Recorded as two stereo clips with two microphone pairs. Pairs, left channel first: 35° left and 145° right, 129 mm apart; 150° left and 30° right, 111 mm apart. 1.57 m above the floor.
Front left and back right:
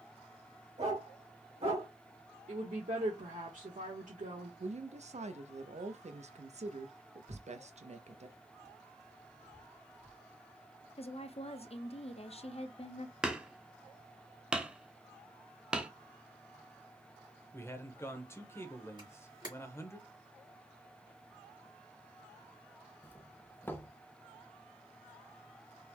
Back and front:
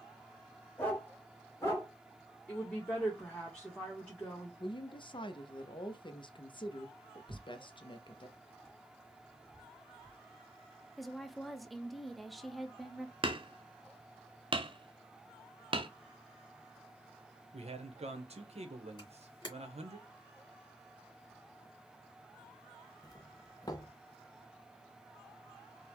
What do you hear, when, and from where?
0.8 s a dog barking: 140° right, 2 m; by 1.9 s 155° right, 1.6 m
2.5 s a woman speaking: 130° right, 0.9 m
4.6 s a woman speaking: 170° right, 0.5 m
7.3 s tearing paper: straight ahead, 1.3 m
11.0 s a woman speaking: 65° left, 0.5 m
13.2 s hammering: 65° right, 0.5 m
17.5 s a man speaking: 35° right, 0.8 m
19.0 s a camera shutter: straight behind, 2 m
23.0 s a doorbell: 105° left, 0.6 m